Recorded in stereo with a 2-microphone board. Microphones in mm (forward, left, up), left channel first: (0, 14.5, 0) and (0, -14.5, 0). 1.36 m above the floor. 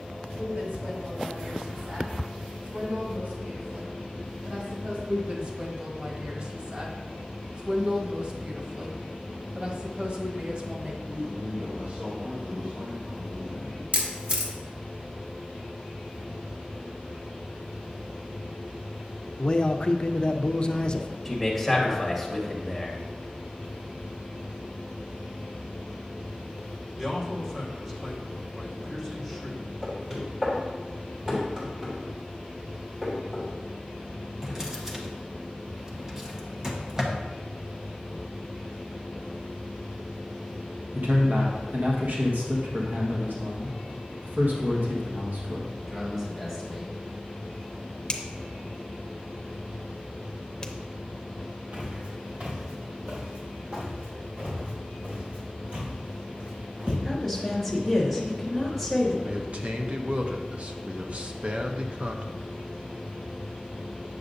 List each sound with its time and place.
0.4 s a woman speaking: 80° right, 3.5 m; by 5.0 s 85° right, 6 m
5.1 s a woman speaking: 40° right (ahead or behind), 1.3 m
11.1 s a man speaking: 65° right (ahead or behind), 1.4 m
13.9 s a camera shutter: 50° right (ahead or behind), 1.3 m
19.4 s a man speaking: 30° left (ahead or behind), 0.5 m
21.2 s a man speaking: centre (ahead or behind), 1.8 m
27.0 s a man speaking: 15° right (ahead or behind), 2 m
29.8 s knocking: 20° right (ahead or behind), 3 m
34.4 s a drawer: 15° right (ahead or behind), 1.0 m
40.9 s a man speaking: 70° right (ahead or behind), 1.3 m
45.8 s a man speaking: 20° right (ahead or behind), 3.5 m
48.1 s a finger snap: 30° left (ahead or behind), 0.7 m
51.7 s footsteps: 50° right (ahead or behind), 2 m; by 57.0 s 60° right (ahead or behind), 4.5 m
57.0 s a woman speaking: 5° right (ahead or behind), 1.9 m
59.2 s a man speaking: 50° right (ahead or behind), 0.7 m